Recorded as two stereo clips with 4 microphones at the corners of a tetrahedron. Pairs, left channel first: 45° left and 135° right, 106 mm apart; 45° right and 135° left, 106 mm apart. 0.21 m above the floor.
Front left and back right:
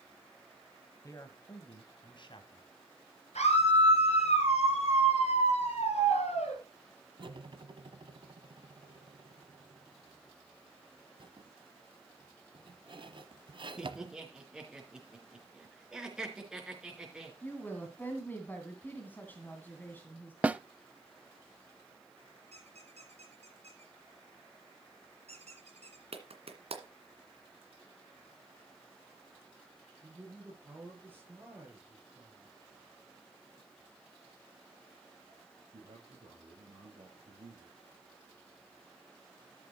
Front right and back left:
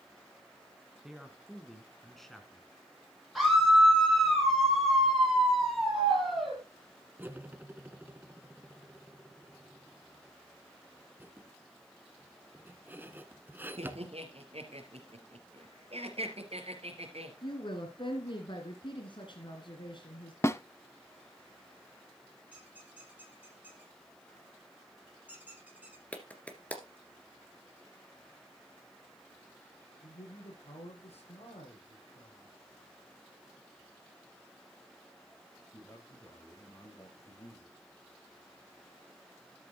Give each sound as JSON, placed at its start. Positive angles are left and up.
{"t": 1.0, "sound": "a man speaking", "azimuth_deg": 55, "distance_m": 1.7}
{"t": 3.4, "sound": "a scream", "azimuth_deg": 45, "distance_m": 4.5}
{"t": 7.2, "sound": "cutlery clinking", "azimuth_deg": -160, "distance_m": 1.2}
{"t": 13.8, "sound": "laughter", "azimuth_deg": 140, "distance_m": 3.5}
{"t": 17.4, "sound": "a woman speaking", "azimuth_deg": -25, "distance_m": 2.0}
{"t": 20.4, "sound": "a snare drum", "azimuth_deg": -70, "distance_m": 0.5}
{"t": 22.5, "sound": "a squeak", "azimuth_deg": -150, "distance_m": 3.5}
{"t": 26.1, "sound": "a clap", "azimuth_deg": -120, "distance_m": 2.0}
{"t": 30.0, "sound": "a man speaking", "azimuth_deg": -65, "distance_m": 6.0}
{"t": 35.7, "sound": "a man speaking", "azimuth_deg": -110, "distance_m": 8.0}